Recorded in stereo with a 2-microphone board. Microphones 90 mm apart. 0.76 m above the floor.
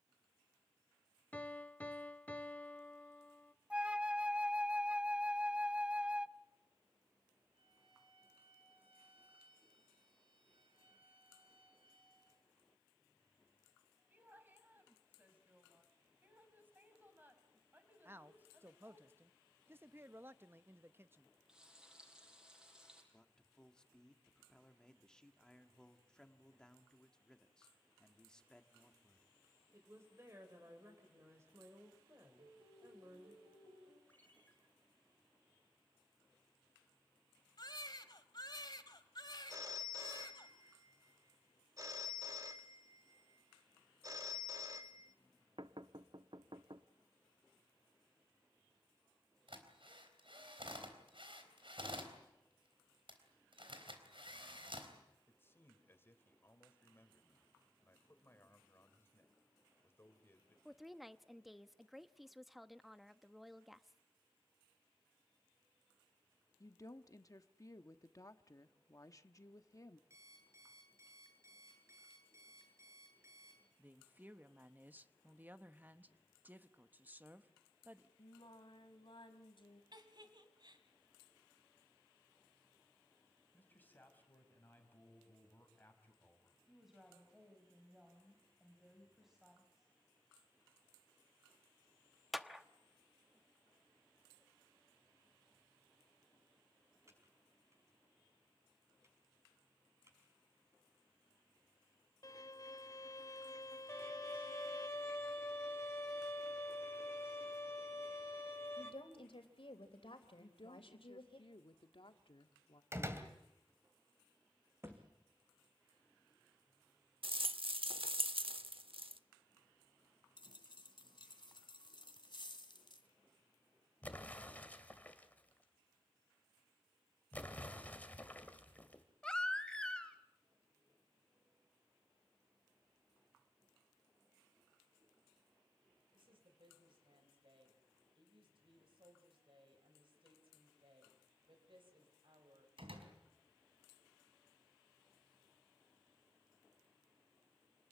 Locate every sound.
1.3 s a piano: 15° left (ahead or behind), 0.6 m
3.7 s a flute: 10° right (ahead or behind), 0.6 m
7.5 s a violin: 75° right (ahead or behind), 8.5 m
14.1 s a woman speaking: 20° right (ahead or behind), 4.5 m
18.1 s a man speaking: 25° right (ahead or behind), 0.6 m
21.5 s frying: 5° right (ahead or behind), 6 m
23.1 s a man speaking: 10° left (ahead or behind), 1.9 m
29.7 s a woman speaking: 30° right (ahead or behind), 3.5 m
32.4 s a piano: 80° right, 9 m
34.1 s a ringtone: 15° left (ahead or behind), 6.5 m
37.6 s a baby crying: 50° left (ahead or behind), 1.6 m
39.5 s a phone ringing: 40° right (ahead or behind), 1.1 m
45.6 s knocking: 70° right (ahead or behind), 0.7 m
49.5 s a drill: 70° right (ahead or behind), 4 m
55.3 s a man speaking: 25° left (ahead or behind), 3 m
60.6 s a woman speaking: centre (ahead or behind), 0.8 m
66.6 s a woman speaking: 40° left (ahead or behind), 1.1 m
70.1 s an alarm clock: 30° right (ahead or behind), 7.5 m
73.8 s a woman speaking: 20° right (ahead or behind), 1.0 m
78.2 s singing: 70° left (ahead or behind), 2.5 m
79.9 s a giggle: 55° right (ahead or behind), 2 m
83.5 s a man speaking: 20° left (ahead or behind), 5.5 m
86.7 s a woman speaking: 5° right (ahead or behind), 4 m
92.3 s a clap: centre (ahead or behind), 1.0 m
97.1 s typing on a keyboard: 30° right (ahead or behind), 5.5 m
102.2 s a violin: 40° left (ahead or behind), 0.7 m
103.9 s a violin: 30° left (ahead or behind), 3.5 m
108.8 s a woman speaking: 80° left, 3 m
110.4 s a woman speaking: 70° left (ahead or behind), 1.4 m
112.9 s a door slam: 30° right (ahead or behind), 2.5 m
114.8 s a thud: 30° right (ahead or behind), 3.5 m
117.2 s a rattle: 80° right, 0.8 m
120.4 s a dropped coin: 60° left (ahead or behind), 1.9 m
124.0 s an explosion: 20° left (ahead or behind), 1.8 m
129.2 s a baby crying: 10° left (ahead or behind), 1.9 m
136.1 s a woman speaking: 70° right (ahead or behind), 4.5 m
142.8 s a door slam: 80° right, 3.5 m